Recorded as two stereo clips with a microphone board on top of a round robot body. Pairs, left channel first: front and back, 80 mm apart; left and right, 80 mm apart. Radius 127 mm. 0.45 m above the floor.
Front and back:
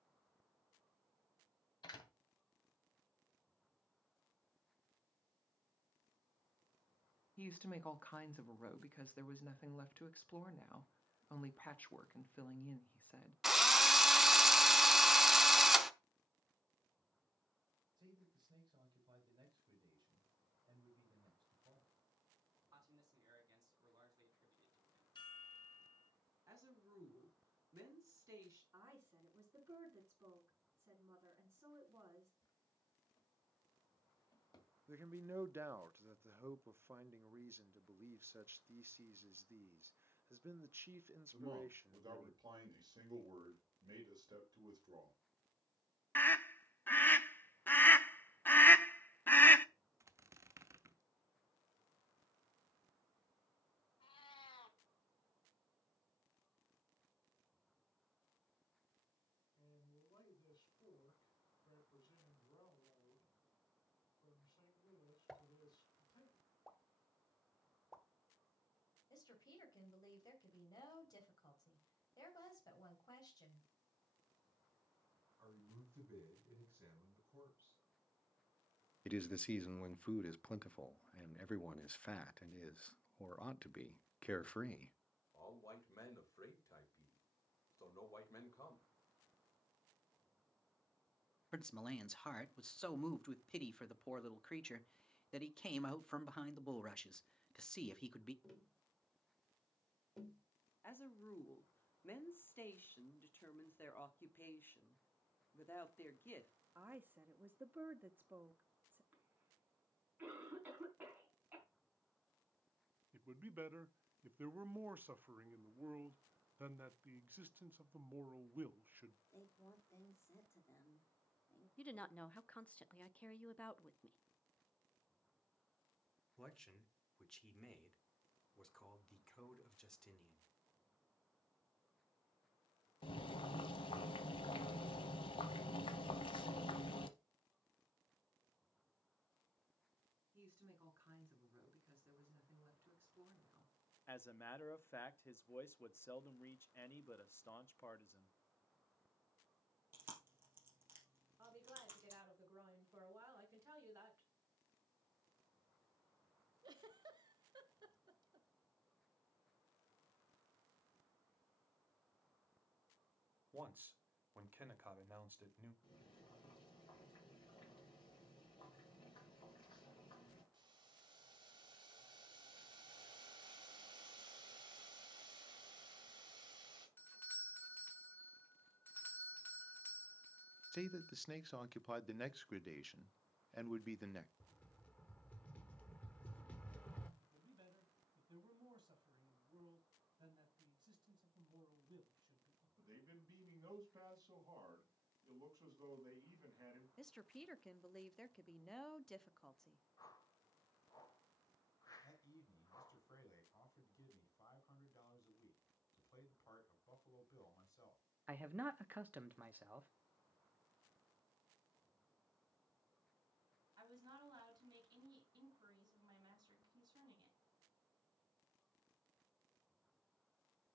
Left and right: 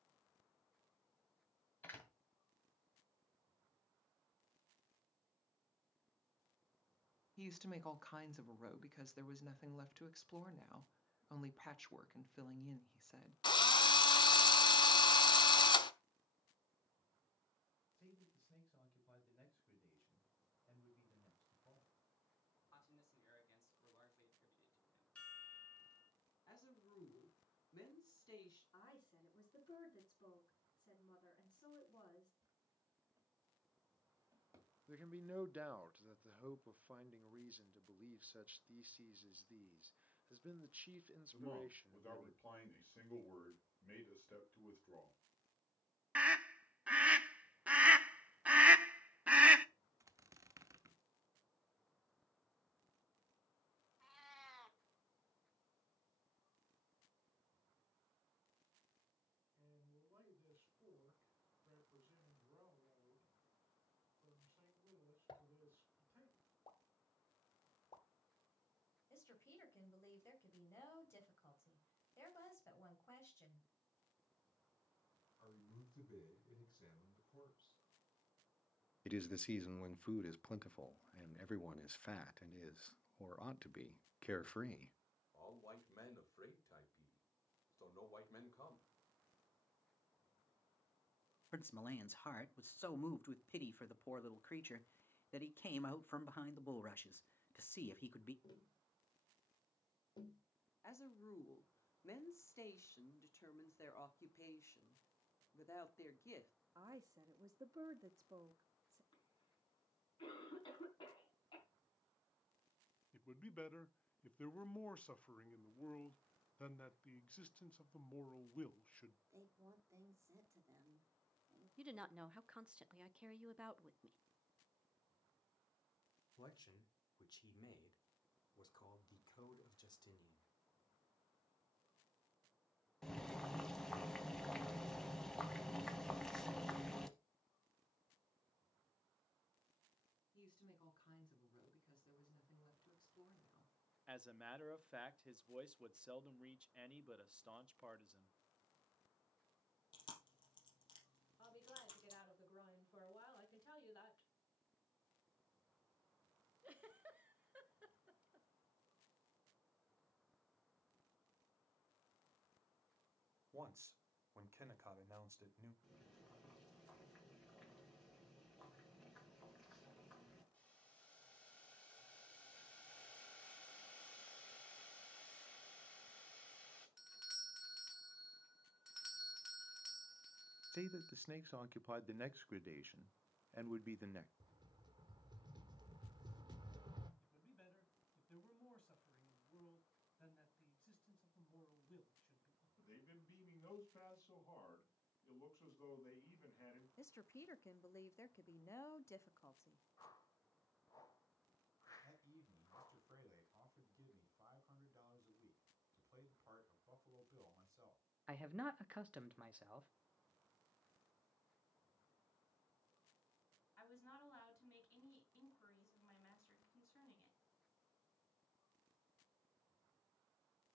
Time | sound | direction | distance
1.8 | a door slam | 25° left | 2.5 m
7.4 | a woman speaking | 10° left | 1.1 m
13.4 | a drill | 95° left | 1.0 m
18.0 | a man speaking | 155° left | 4.5 m
22.7 | a man speaking | 140° left | 5 m
25.1 | a chime | 15° left | 3.5 m
26.5 | a woman speaking | 130° left | 5.5 m
28.7 | a woman speaking | 120° left | 5.5 m
32.4 | a drawer | 35° right | 2 m
34.9 | a man speaking | 150° right | 0.8 m
41.3 | a man speaking | 155° left | 2 m
46.1 | a scream | 35° right | 1.0 m
50.0 | a squeak | 135° right | 0.9 m
54.0 | a cat meowing | 5° right | 0.6 m
59.5 | a man speaking | 25° right | 4 m
65.3 | a pop | 85° left | 1.4 m
69.1 | a woman speaking | 35° left | 3 m
75.4 | a man speaking | 120° left | 6 m
79.0 | a man speaking | 40° left | 0.7 m
85.3 | a man speaking | 45° left | 3.5 m
91.5 | a man speaking | 70° left | 1.0 m
98.4 | tapping | 85° left | 2.5 m
100.8 | a woman speaking | 50° left | 1.6 m
106.8 | a woman speaking | 125° right | 1.0 m
109.1 | a cough | 110° left | 4.5 m
113.1 | a man speaking | 145° left | 0.8 m
119.3 | a woman speaking | 45° right | 2 m
121.8 | a woman speaking | 35° right | 0.8 m
126.4 | a man speaking | 80° left | 1.8 m
133.0 | boiling | 5° left | 0.7 m
140.3 | a woman speaking | 115° left | 6 m
144.1 | a man speaking | 20° right | 0.9 m
149.9 | chewing | 115° left | 2.5 m
151.4 | a woman speaking | 125° left | 5.5 m
156.6 | a giggle | 160° right | 1.1 m
163.5 | a man speaking | 130° right | 1.6 m
165.8 | boiling | 5° left | 4 m
170.5 | boiling | 165° left | 2.5 m
177.0 | a doorbell | 10° right | 1.6 m
180.7 | a man speaking | 90° right | 0.8 m
184.4 | a rattle | 70° right | 1.5 m
187.2 | a man speaking | 160° left | 4.5 m
192.8 | a man speaking | 140° left | 4.5 m
197.0 | a woman speaking | 80° left | 0.8 m
200.0 | a whoosh | 40° left | 1.0 m
202.0 | a man speaking | 40° right | 4 m
208.3 | a man speaking | 145° right | 0.9 m
213.8 | a woman speaking | 145° left | 5 m